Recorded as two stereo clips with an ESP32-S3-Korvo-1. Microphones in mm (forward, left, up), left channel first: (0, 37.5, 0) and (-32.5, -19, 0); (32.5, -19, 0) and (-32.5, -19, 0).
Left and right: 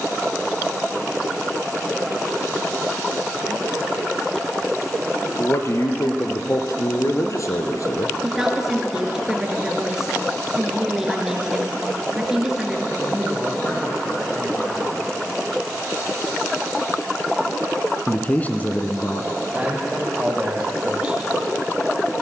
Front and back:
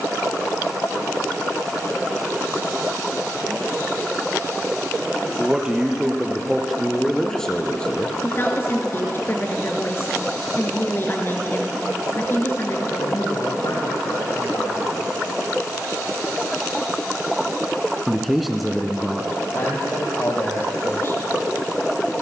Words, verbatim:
What do you think of the Folk School religious service? He felt the sympathy which quivered in her voice, completely unmade him, but he misunderstood me. Indications of it in God.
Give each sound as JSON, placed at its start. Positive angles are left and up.
{"t": 5.4, "sound": "a man speaking", "azimuth_deg": 100, "distance_m": 2.5}
{"t": 8.2, "sound": "a woman speaking", "azimuth_deg": -40, "distance_m": 2.5}
{"t": 12.9, "sound": "a man speaking", "azimuth_deg": -10, "distance_m": 10.0}
{"t": 18.1, "sound": "a man speaking", "azimuth_deg": 95, "distance_m": 1.4}
{"t": 19.5, "sound": "a man speaking", "azimuth_deg": -45, "distance_m": 5.0}